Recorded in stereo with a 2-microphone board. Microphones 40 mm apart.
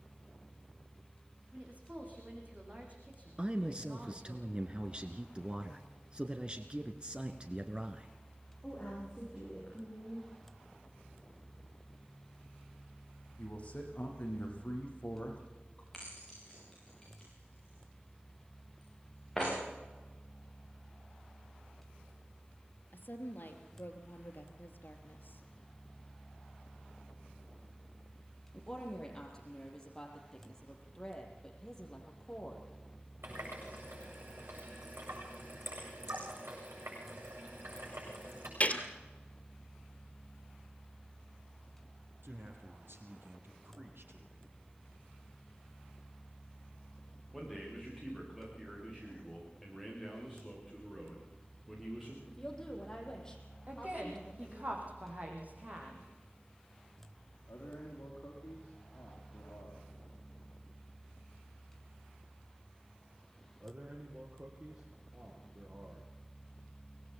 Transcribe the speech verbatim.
When it was full, she went into a large kitchen. I myself was telling him how he should heat the water, so that I should give its sight to the other eye. Oh, Alice, if you will come here. You will sit up in your free fork. A sudden light broke upon Rebecca's darkness. The ordinary optic nerve is about the thickness of a thread, but his is like a cord. Soon afterwards, he began to preach to me. One day, Mister Tiebert left here as usual and ran down the slope to the road. When he was... You'll do what I wish. Again, he coughed behind his hand. Are there any more cookies? Ah, there are. Are there any more cookies? Ah, there are.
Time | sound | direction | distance
1.5 | a woman speaking | 40° right (ahead or behind) | 6 m
3.4 | a man speaking | 25° right (ahead or behind) | 1.3 m
8.6 | a woman speaking | 15° left (ahead or behind) | 8 m
13.4 | a man speaking | 30° left (ahead or behind) | 5.5 m
15.9 | keys jangling | 5° left (ahead or behind) | 9 m
22.9 | a woman speaking | 55° left (ahead or behind) | 2.5 m
28.5 | a woman speaking | 15° left (ahead or behind) | 3 m
33.2 | a running tap | 85° right | 8 m
38.6 | a gunshot | 40° left (ahead or behind) | 2 m
42.2 | a man speaking | 65° right (ahead or behind) | 3.5 m
47.3 | a man speaking | 5° right (ahead or behind) | 9 m
52.3 | a woman speaking | 15° left (ahead or behind) | 4.5 m
53.7 | a woman speaking | 45° right (ahead or behind) | 5.5 m
57.5 | a man speaking | 60° left (ahead or behind) | 6.5 m
63.6 | a man speaking | 50° right (ahead or behind) | 3 m